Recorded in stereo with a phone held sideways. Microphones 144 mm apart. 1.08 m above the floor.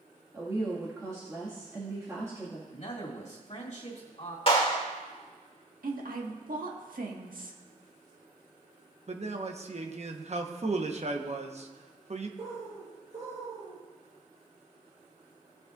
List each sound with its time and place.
0.3 s a woman speaking: 20° right (ahead or behind), 1.8 m
2.7 s a man speaking: 55° left (ahead or behind), 2 m
4.5 s a clap: 40° left (ahead or behind), 3 m
5.8 s a woman speaking: 80° right, 1.6 m
9.1 s a man speaking: 50° right (ahead or behind), 1.0 m
12.4 s a bird: 45° right (ahead or behind), 3.5 m